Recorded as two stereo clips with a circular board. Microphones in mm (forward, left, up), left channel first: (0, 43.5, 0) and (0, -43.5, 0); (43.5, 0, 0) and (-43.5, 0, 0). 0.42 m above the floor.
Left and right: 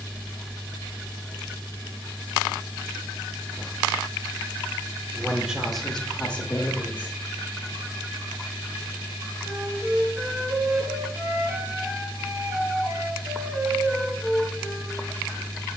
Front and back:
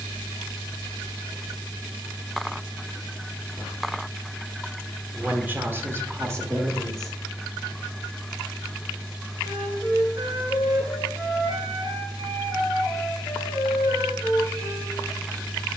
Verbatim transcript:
One childhood's possibilities.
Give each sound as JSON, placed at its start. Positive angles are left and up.
{"t": 5.1, "sound": "a woman speaking", "azimuth_deg": -140, "distance_m": 1.0}
{"t": 9.4, "sound": "a flute", "azimuth_deg": -160, "distance_m": 4.5}